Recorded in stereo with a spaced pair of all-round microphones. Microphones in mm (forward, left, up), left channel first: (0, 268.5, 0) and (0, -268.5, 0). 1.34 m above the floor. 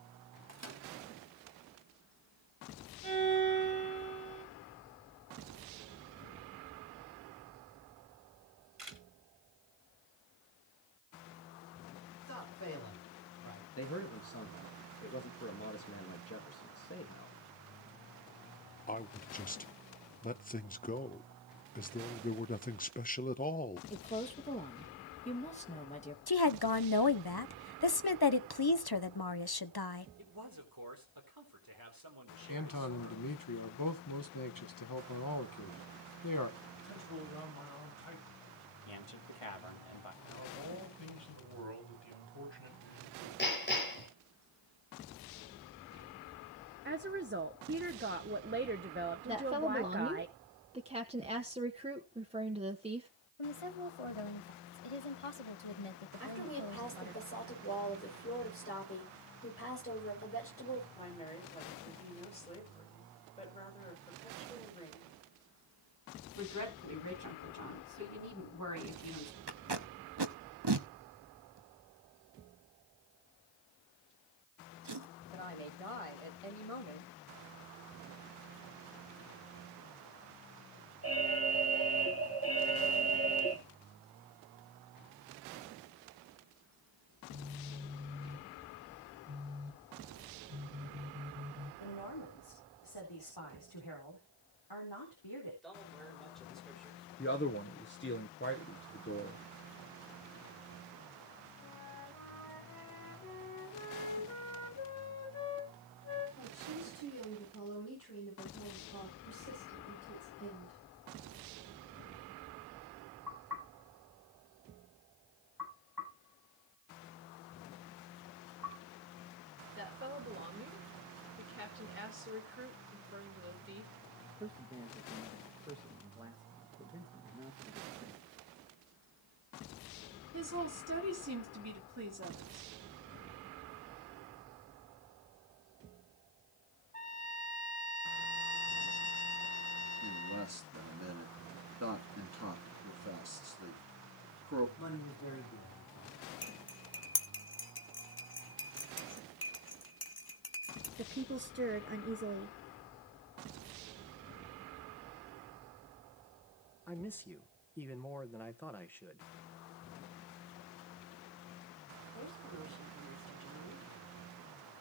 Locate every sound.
0.5 s a microwave: 30° right (ahead or behind), 3.5 m
3.0 s a violin: 15° left (ahead or behind), 4 m
8.8 s a camera shutter: 80° right, 3 m
12.3 s a man speaking: 30° left (ahead or behind), 5 m
13.8 s a man speaking: 25° left (ahead or behind), 1.5 m
18.9 s a man speaking: 15° left (ahead or behind), 0.7 m
23.9 s a woman speaking: 15° left (ahead or behind), 1.9 m
26.3 s a woman speaking: 45° left (ahead or behind), 0.8 m
30.2 s a man speaking: 40° right (ahead or behind), 3.5 m
32.5 s a man speaking: 40° left (ahead or behind), 1.3 m
36.8 s a man speaking: 30° left (ahead or behind), 7.5 m
38.9 s a man speaking: 80° left, 2.5 m
40.2 s a man speaking: 55° left (ahead or behind), 8 m
43.4 s hammering: 20° left (ahead or behind), 5 m
46.9 s a woman speaking: 20° right (ahead or behind), 0.8 m
49.3 s a woman speaking: 10° right (ahead or behind), 1.1 m
53.4 s a woman speaking: 75° left (ahead or behind), 1.3 m
56.2 s a woman speaking: 25° left (ahead or behind), 6.5 m
61.0 s a woman speaking: 10° left (ahead or behind), 7.5 m
66.3 s a woman speaking: 30° left (ahead or behind), 10 m
69.5 s tape being pulled: 50° right (ahead or behind), 1.1 m
75.3 s a woman speaking: 85° left, 2.5 m
81.0 s an alarm: 30° left (ahead or behind), 1.6 m
87.1 s a phone buzzing: 25° left (ahead or behind), 3.5 m
91.8 s a woman speaking: 50° left (ahead or behind), 3.5 m
95.6 s a man speaking: centre (ahead or behind), 5.5 m
97.2 s a man speaking: 20° left (ahead or behind), 1.0 m
101.6 s a flute: 40° left (ahead or behind), 6.5 m
106.4 s a woman speaking: 25° left (ahead or behind), 8 m
113.3 s knocking: 45° left (ahead or behind), 8.5 m
119.7 s a woman speaking: 20° right (ahead or behind), 4 m
124.4 s a man speaking: 10° right (ahead or behind), 1.8 m
130.3 s a woman speaking: 30° right (ahead or behind), 3.5 m
136.9 s a trumpet: 15° left (ahead or behind), 1.1 m
140.0 s a man speaking: 30° right (ahead or behind), 3 m
144.8 s a man speaking: 35° left (ahead or behind), 3.5 m
146.4 s cutlery clinking: 45° left (ahead or behind), 1.3 m
151.0 s a woman speaking: 20° right (ahead or behind), 0.9 m
156.9 s a man speaking: 5° left (ahead or behind), 1.2 m
162.1 s a woman speaking: 25° left (ahead or behind), 9 m